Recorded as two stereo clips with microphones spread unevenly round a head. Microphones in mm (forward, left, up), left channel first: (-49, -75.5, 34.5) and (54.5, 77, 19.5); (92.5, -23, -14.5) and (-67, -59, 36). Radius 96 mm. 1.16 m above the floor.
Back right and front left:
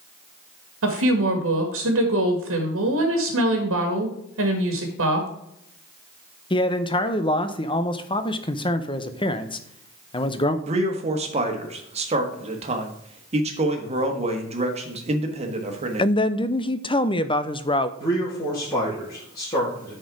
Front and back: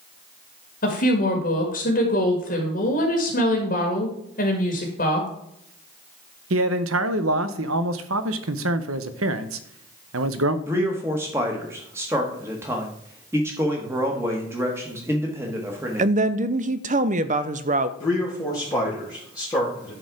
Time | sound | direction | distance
0.8 | a woman speaking | 50° left | 1.7 m
6.5 | a man speaking | 170° left | 0.7 m
10.7 | a man speaking | 115° left | 1.5 m
16.0 | a woman speaking | 160° right | 0.5 m
18.0 | a man speaking | 50° right | 2 m